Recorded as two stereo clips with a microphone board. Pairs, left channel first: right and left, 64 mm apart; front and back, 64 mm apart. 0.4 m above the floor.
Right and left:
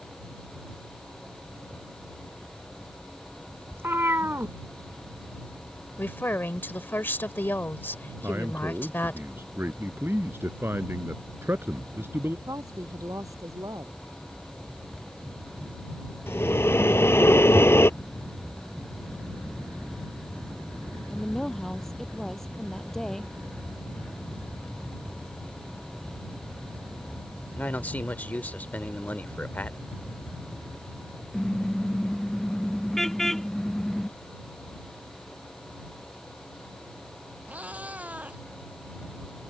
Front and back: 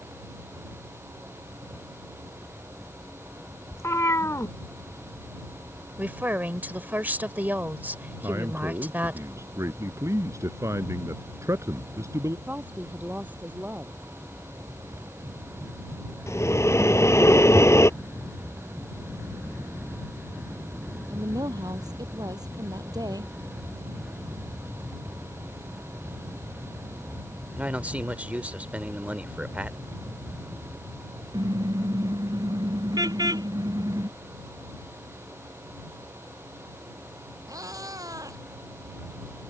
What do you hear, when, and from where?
3.7 s a cat meowing: 40° left
6.0 s a woman speaking: 130° right
8.2 s a man speaking: 140° left
12.5 s a woman speaking: 115° left
16.3 s breathing: 40° right
21.1 s a woman speaking: 175° right
27.6 s a man speaking: 130° right
31.3 s a car horn: 175° right
37.5 s a cat meowing: 155° left